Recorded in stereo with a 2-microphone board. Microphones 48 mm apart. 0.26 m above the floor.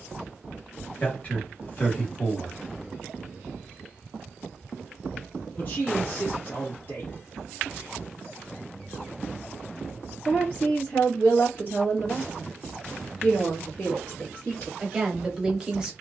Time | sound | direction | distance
1.0 | a man speaking | 30° left (ahead or behind) | 1.2 m
5.6 | a man speaking | 35° left (ahead or behind) | 1.1 m
10.2 | a woman speaking | 35° left (ahead or behind) | 1.6 m
14.8 | a woman speaking | 15° right (ahead or behind) | 0.9 m